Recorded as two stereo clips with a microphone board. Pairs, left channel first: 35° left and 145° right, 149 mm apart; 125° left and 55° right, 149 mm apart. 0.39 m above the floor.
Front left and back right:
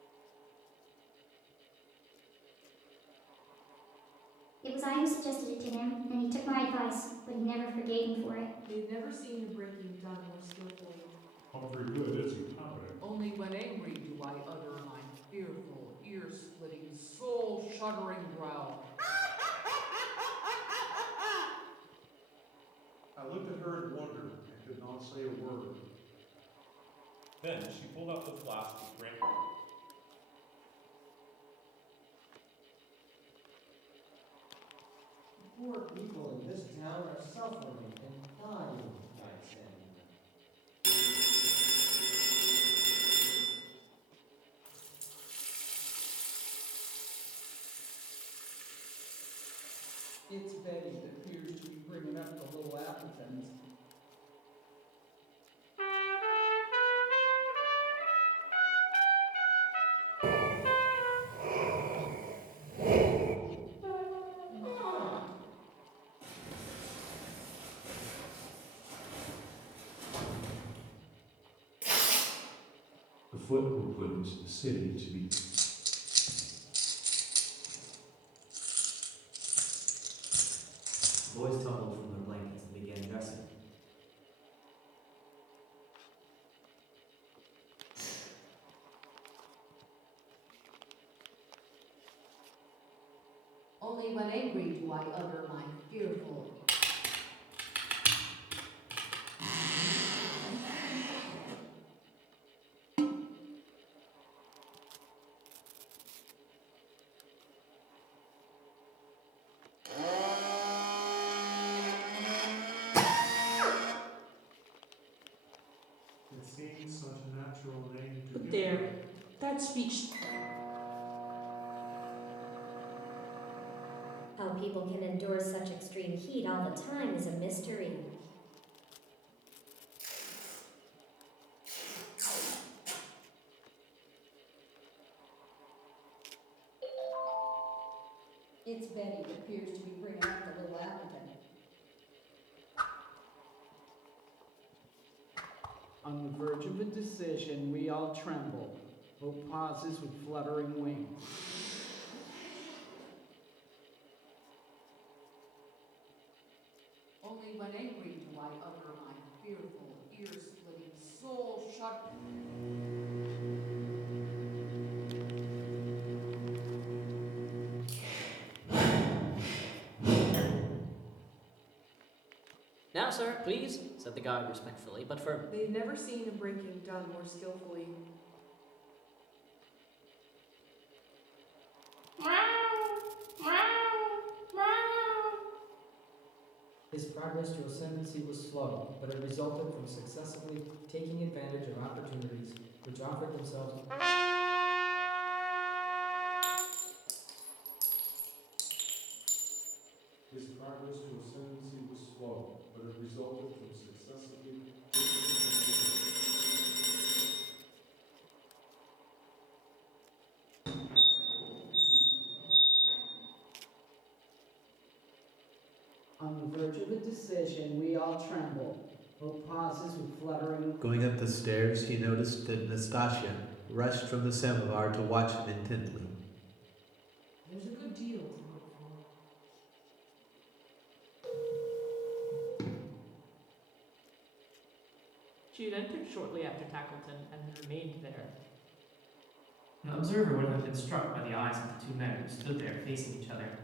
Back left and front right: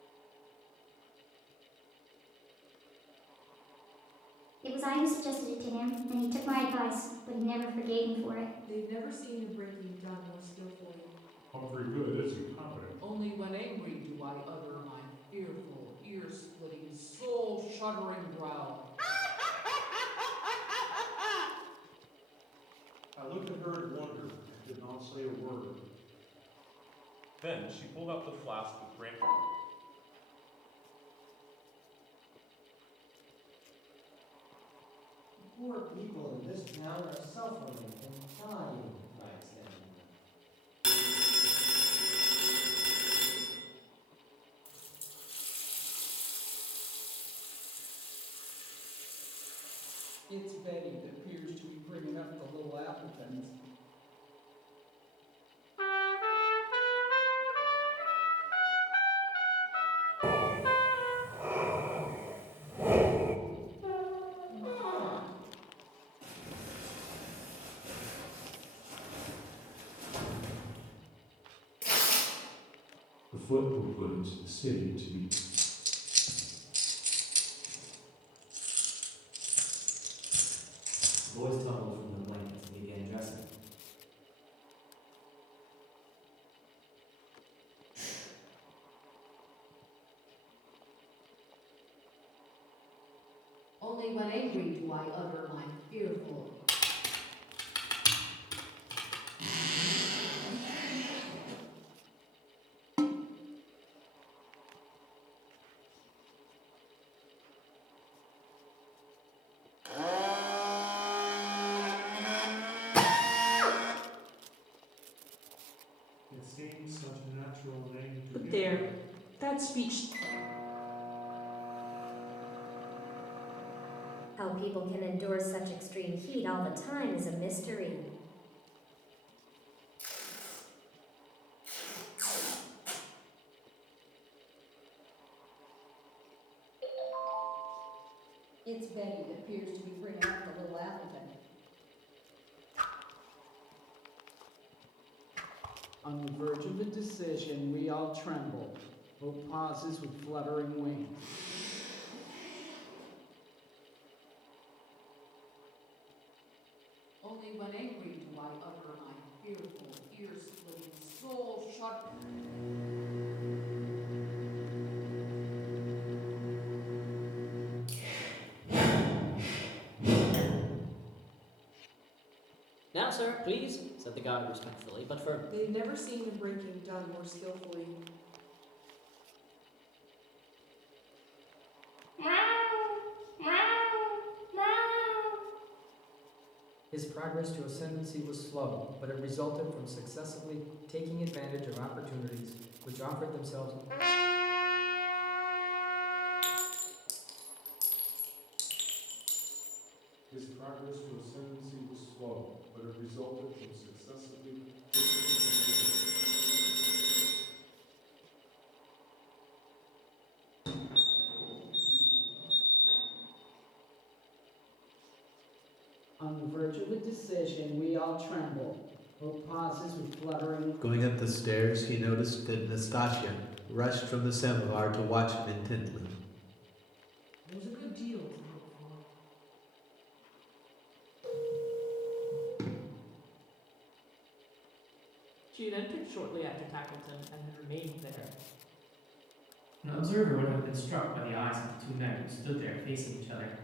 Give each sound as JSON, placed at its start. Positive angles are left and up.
{"t": 4.6, "sound": "a woman speaking", "azimuth_deg": -5, "distance_m": 1.3}
{"t": 8.7, "sound": "a woman speaking", "azimuth_deg": 115, "distance_m": 3.0}
{"t": 11.5, "sound": "a man speaking", "azimuth_deg": -10, "distance_m": 2.5}
{"t": 13.0, "sound": "a woman speaking", "azimuth_deg": -70, "distance_m": 1.6}
{"t": 19.0, "sound": "laughter", "azimuth_deg": -165, "distance_m": 1.2}
{"t": 23.2, "sound": "a man speaking", "azimuth_deg": -85, "distance_m": 2.5}
{"t": 27.4, "sound": "a man speaking", "azimuth_deg": -140, "distance_m": 1.8}
{"t": 29.2, "sound": "a piano", "azimuth_deg": -75, "distance_m": 2.5}
{"t": 35.4, "sound": "a man speaking", "azimuth_deg": 80, "distance_m": 3.0}
{"t": 40.8, "sound": "a phone ringing", "azimuth_deg": 30, "distance_m": 1.9}
{"t": 44.6, "sound": "a running tap", "azimuth_deg": 115, "distance_m": 0.9}
{"t": 50.3, "sound": "a woman speaking", "azimuth_deg": -15, "distance_m": 1.9}
{"t": 55.8, "sound": "a trumpet", "azimuth_deg": 70, "distance_m": 0.7}
{"t": 60.2, "sound": "breathing", "azimuth_deg": -130, "distance_m": 0.5}
{"t": 63.8, "sound": "a squeak", "azimuth_deg": 85, "distance_m": 1.1}
{"t": 66.2, "sound": "crumpling", "azimuth_deg": -70, "distance_m": 4.0}
{"t": 71.8, "sound": "tearing paper", "azimuth_deg": 135, "distance_m": 2.5}
{"t": 73.3, "sound": "a man speaking", "azimuth_deg": 115, "distance_m": 2.5}
{"t": 75.3, "sound": "a dropped coin", "azimuth_deg": -85, "distance_m": 0.7}
{"t": 81.3, "sound": "a man speaking", "azimuth_deg": -50, "distance_m": 4.0}
{"t": 88.0, "sound": "breathing", "azimuth_deg": -25, "distance_m": 1.2}
{"t": 93.8, "sound": "a woman speaking", "azimuth_deg": 150, "distance_m": 3.5}
{"t": 96.7, "sound": "typing on a keyboard", "azimuth_deg": 150, "distance_m": 1.0}
{"t": 99.4, "sound": "a zipper", "azimuth_deg": -70, "distance_m": 0.9}
{"t": 103.0, "sound": "a snare drum", "azimuth_deg": -120, "distance_m": 0.6}
{"t": 109.8, "sound": "a blender", "azimuth_deg": -135, "distance_m": 0.6}
{"t": 112.9, "sound": "a drill", "azimuth_deg": 60, "distance_m": 1.3}
{"t": 116.3, "sound": "a man speaking", "azimuth_deg": -35, "distance_m": 3.5}
{"t": 118.3, "sound": "a woman speaking", "azimuth_deg": -175, "distance_m": 1.0}
{"t": 120.1, "sound": "a microwave", "azimuth_deg": -95, "distance_m": 1.1}
{"t": 124.4, "sound": "a woman speaking", "azimuth_deg": 60, "distance_m": 1.3}
{"t": 130.0, "sound": "tape being pulled", "azimuth_deg": 50, "distance_m": 1.5}
{"t": 136.8, "sound": "a ringtone", "azimuth_deg": 95, "distance_m": 3.0}
{"t": 138.7, "sound": "a woman speaking", "azimuth_deg": -10, "distance_m": 2.0}
{"t": 140.2, "sound": "a whoosh", "azimuth_deg": -25, "distance_m": 0.5}
{"t": 146.0, "sound": "a woman speaking", "azimuth_deg": 100, "distance_m": 0.8}
{"t": 151.2, "sound": "a zipper", "azimuth_deg": -30, "distance_m": 3.0}
{"t": 157.2, "sound": "a woman speaking", "azimuth_deg": 155, "distance_m": 1.9}
{"t": 162.1, "sound": "a microwave", "azimuth_deg": 60, "distance_m": 2.0}
{"t": 167.9, "sound": "breathing", "azimuth_deg": -80, "distance_m": 3.0}
{"t": 170.3, "sound": "a clunk", "azimuth_deg": 135, "distance_m": 1.5}
{"t": 172.9, "sound": "a man speaking", "azimuth_deg": 125, "distance_m": 1.0}
{"t": 175.5, "sound": "a woman speaking", "azimuth_deg": -40, "distance_m": 1.3}
{"t": 182.2, "sound": "a cat meowing", "azimuth_deg": 160, "distance_m": 1.2}
{"t": 186.9, "sound": "a man speaking", "azimuth_deg": 40, "distance_m": 1.6}
{"t": 193.9, "sound": "a trumpet", "azimuth_deg": 120, "distance_m": 0.5}
{"t": 196.4, "sound": "a clink", "azimuth_deg": 95, "distance_m": 1.2}
{"t": 200.3, "sound": "a man speaking", "azimuth_deg": 0, "distance_m": 2.0}
{"t": 204.9, "sound": "a phone ringing", "azimuth_deg": 120, "distance_m": 2.0}
{"t": 210.7, "sound": "a fire alarm", "azimuth_deg": 110, "distance_m": 2.5}
{"t": 216.2, "sound": "a woman speaking", "azimuth_deg": 95, "distance_m": 1.4}
{"t": 220.8, "sound": "a man speaking", "azimuth_deg": 165, "distance_m": 1.1}
{"t": 227.4, "sound": "a woman speaking", "azimuth_deg": -160, "distance_m": 2.0}
{"t": 231.2, "sound": "a phone ringing", "azimuth_deg": -50, "distance_m": 3.0}
{"t": 232.6, "sound": "an explosion", "azimuth_deg": -10, "distance_m": 0.6}
{"t": 235.5, "sound": "a woman speaking", "azimuth_deg": 140, "distance_m": 0.9}
{"t": 239.8, "sound": "a man speaking", "azimuth_deg": -55, "distance_m": 3.0}